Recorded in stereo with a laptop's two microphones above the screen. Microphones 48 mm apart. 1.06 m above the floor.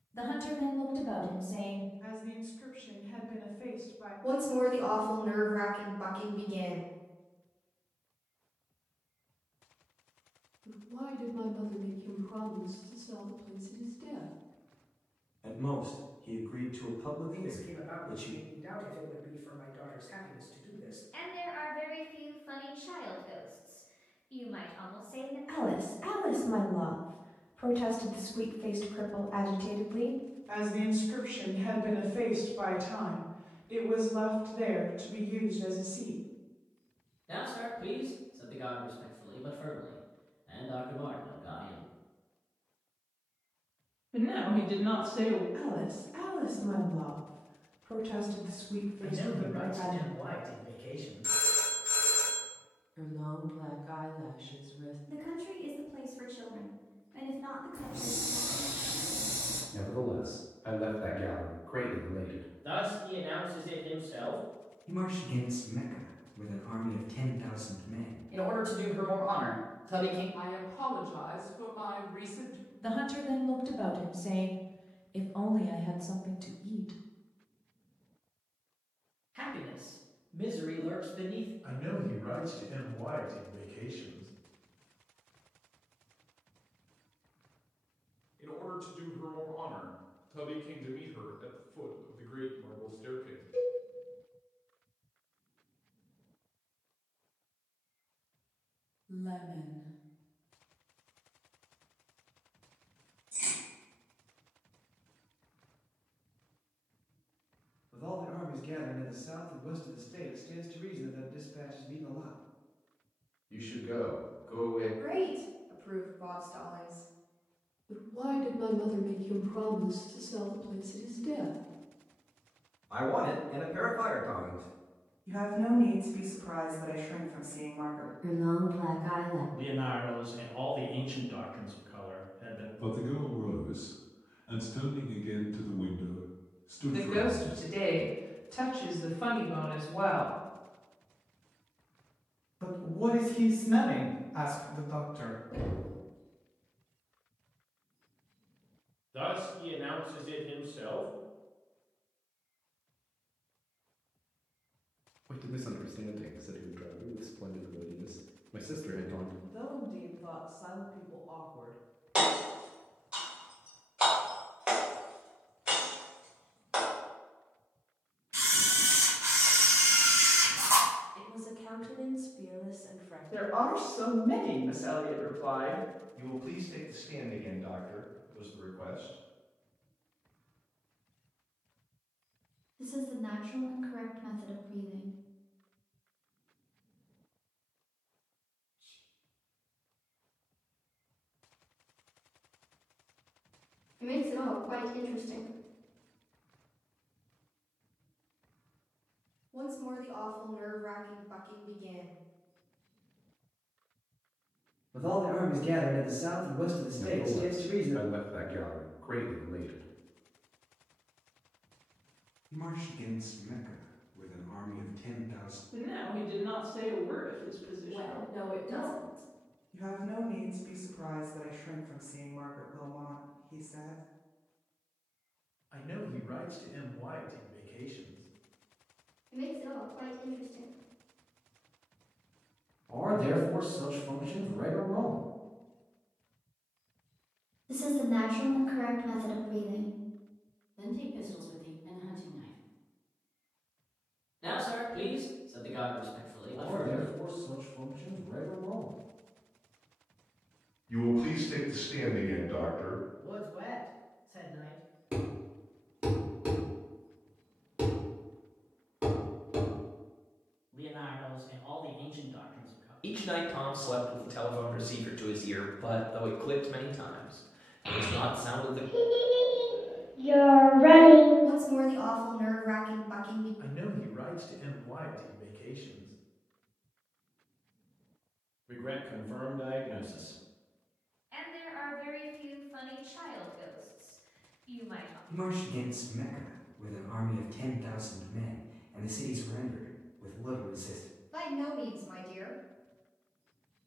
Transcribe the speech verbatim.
The hunterman looked about him, saying, as the inscription had been effaced by... Once more the awful, nerve-wracking bucking began. But why did my mother make him promise to sell the place at his death? At most, he agreed to a public things came about which he made me doubt if it would be for my daughter's happiness to do this. And there are very few funny child ghosts. You might almost say that... Alice, Alice, my love, protested the sweet-faced cripple agitatedly. As the inscription had been effaced by time, it was left there to be used as a seat. Now start, please, said the guard respectfully but firmly, and Doctor Martineau got in. But now he did not say, Alice, Alice, my love, protested the sweet-faced cripple agitatedly. White in vacation. Her long black eyelashes with... The country is the place for children, and if not the country... Nevertheless, I left that gallery greatly elated. Thus he announces it himself. He marched against Mecca with an army of ten thousand men. In order to do her more honor, Tubby King... I apologize for my recent... The hunter then looked about him, saying, if only I had something to eat. Happiness. Misery lurks beneath. I know he writes to M. White in vacations. In order to do her more honor, Tubby came to meet her at the foot of the great marble staircase. Lemon. With all the armies gathering in the south and west of the state, it stands to reason that dispatches mean a lot. You should go. Go away. Great, approved Bob Stallings. But why did my mother make him promise to sell the place at his death? I want it and a pair of fire tongs. You have no need to be surprised that I shrink from seeing Margaret. Her long black eyelid. Leonardo's and all the ancient doctrines of color had been... But the girl rose, and turning again to the window, stood The ghost of today touches the funny bone as well. But what is he smelling? Asked the doctor. Thus he announces it himself. Quite a misunderstanding, said Houdrowd with splendid readiness. My sister had gone. Though indeed thought silent people awkward. It was a countenance fearless and frank. There are so many, Miss Elliot replied. You will please take the stand again, Doctor, was the request. This is the natural and correct method of breathing. It makes it all quite interesting. Once more the awful, nerve-wracking bucking began. With all the armies gathered at the south and west of the state, it stands to reason... I left that gallery greatly elated. He marched against Mecca with an army of ten thousand. But now he did not say a word of his position. Well, no, it doesn't. You have no need to be surprised that I shrink from seeing Margaret Wilmot, he said. I know he writes to M. White in vacations. It makes it all quite interesting. Are therefore such functions right or wrong? This is the natural and correct method of breathing. Then take pistols with you and a hunting knife. Now, sir, please, said the guard respectfully. Are therefore such functions right or wrong? You will please take the stand again, Doctor. Wood's wet, said Knight. Leonardo's and all the ancient doctrines of color. Each night Tom slept with the telephone receiver to his ear, but though it clicked many times, it was not sounded the... You're running. Once more the awful, nerve-wracking bucking be- I know he writes to M. White in vacations. Regret confirmed diagnosis. And there are very few funny child ghosts. You might... He marched against Mecca with an army of ten thousand men, and the city surrendered with little resistance. By no means, my dear.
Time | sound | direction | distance
0.1 | a woman speaking | 65° left (ahead or behind) | 0.5 m
2.0 | a woman speaking | 25° left (ahead or behind) | 1.5 m
4.2 | a woman speaking | 30° right (ahead or behind) | 0.6 m
10.7 | a woman speaking | 60° right (ahead or behind) | 0.6 m
15.4 | a man speaking | 15° left (ahead or behind) | 1.3 m
17.3 | a man speaking | 15° left (ahead or behind) | 0.9 m
21.1 | a woman speaking | 25° left (ahead or behind) | 0.5 m
25.5 | a woman speaking | 30° left (ahead or behind) | 1.5 m
30.5 | a woman speaking | 50° right (ahead or behind) | 1.6 m
37.3 | a man speaking | 35° left (ahead or behind) | 1.4 m
44.1 | a woman speaking | 20° right (ahead or behind) | 1.3 m
45.5 | a woman speaking | 30° right (ahead or behind) | 0.7 m
49.0 | a man speaking | 30° left (ahead or behind) | 1.4 m
51.2 | a phone ringing | 70° right (ahead or behind) | 1.0 m
53.0 | a woman speaking | 10° right (ahead or behind) | 0.6 m
55.1 | a woman speaking | 70° right (ahead or behind) | 1.3 m
57.7 | a hiss | 75° right (ahead or behind) | 0.9 m
59.7 | a man speaking | 35° left (ahead or behind) | 1.4 m
62.6 | a man speaking | 55° right (ahead or behind) | 1.4 m
64.9 | a man speaking | 15° left (ahead or behind) | 0.6 m
68.3 | a man speaking | 60° right (ahead or behind) | 0.8 m
70.3 | a woman speaking | 80° left | 0.7 m
72.8 | a woman speaking | 10° left (ahead or behind) | 0.7 m
79.3 | a man speaking | 25° right (ahead or behind) | 0.6 m
81.6 | a man speaking | 20° right (ahead or behind) | 0.8 m
88.4 | a man speaking | 5° left (ahead or behind) | 0.6 m
93.5 | a cowbell | 45° left (ahead or behind) | 1.1 m
99.1 | a woman speaking | 70° right (ahead or behind) | 1.1 m
103.3 | a crack | 50° right (ahead or behind) | 0.8 m
107.9 | a man speaking | 15° left (ahead or behind) | 1.3 m
113.5 | a man speaking | 40° left (ahead or behind) | 1.0 m
115.0 | a woman speaking | 60° right (ahead or behind) | 1.1 m
117.9 | a woman speaking | 10° left (ahead or behind) | 0.5 m
122.9 | a man speaking | 40° right (ahead or behind) | 1.3 m
125.3 | a woman speaking | 50° right (ahead or behind) | 1.0 m
128.2 | a woman speaking | 70° right (ahead or behind) | 1.4 m
129.5 | a man speaking | 25° right (ahead or behind) | 0.7 m
132.8 | a man speaking | 60° left (ahead or behind) | 1.2 m
136.9 | a woman speaking | 20° left (ahead or behind) | 1.4 m
142.6 | a man speaking | 25° left (ahead or behind) | 1.5 m
145.5 | knocking | 70° left (ahead or behind) | 0.8 m
149.1 | a man speaking | 30° right (ahead or behind) | 0.6 m
155.3 | a man speaking | 30° right (ahead or behind) | 0.5 m
159.4 | a woman speaking | 5° left (ahead or behind) | 0.8 m
162.2 | hammering | 25° right (ahead or behind) | 1.2 m
168.3 | a camera shutter | 80° right | 0.5 m
171.2 | a woman speaking | 5° right (ahead or behind) | 0.7 m
173.3 | a woman speaking | 45° left (ahead or behind) | 0.9 m
176.2 | a man speaking | 50° right (ahead or behind) | 1.5 m
182.8 | a woman speaking | 25° right (ahead or behind) | 0.8 m
188.8 | whispering | 40° right (ahead or behind) | 1.5 m
194.0 | a woman speaking | 70° left (ahead or behind) | 1.1 m
199.5 | a woman speaking | 85° right | 0.9 m
204.9 | a man speaking | 85° right | 0.7 m
207.0 | a man speaking | 45° left (ahead or behind) | 1.1 m
212.5 | a man speaking | 75° left (ahead or behind) | 0.5 m
215.7 | a woman speaking | 50° right (ahead or behind) | 1.0 m
217.9 | a woman speaking | 35° left (ahead or behind) | 1.1 m
219.7 | a woman speaking | 15° right (ahead or behind) | 0.5 m
225.7 | a man speaking | 40° left (ahead or behind) | 0.7 m
229.3 | a woman speaking | 65° left (ahead or behind) | 1.2 m
232.9 | a man speaking | 25° right (ahead or behind) | 0.7 m
237.7 | a woman speaking | 35° right (ahead or behind) | 0.7 m
240.8 | a woman speaking | 55° left (ahead or behind) | 1.2 m
244.4 | a man speaking | 20° left (ahead or behind) | 1.6 m
246.5 | a man speaking | 55° right (ahead or behind) | 1.6 m
250.9 | a man speaking | 25° left (ahead or behind) | 1.7 m
253.2 | a man speaking | 60° right (ahead or behind) | 1.4 m
255.1 | a thud | 30° right (ahead or behind) | 0.6 m
260.7 | a man speaking | 60° right (ahead or behind) | 1.3 m
263.0 | a man speaking | 25° left (ahead or behind) | 0.5 m
267.9 | a child speaking | 5° right (ahead or behind) | 0.6 m
271.4 | a woman speaking | 25° right (ahead or behind) | 1.4 m
273.6 | a man speaking | 35° left (ahead or behind) | 0.7 m
278.7 | a man speaking | 45° right (ahead or behind) | 0.6 m
281.3 | a woman speaking | 50° right (ahead or behind) | 1.7 m
285.3 | a man speaking | 55° right (ahead or behind) | 1.3 m
291.3 | a woman speaking | 15° left (ahead or behind) | 0.9 m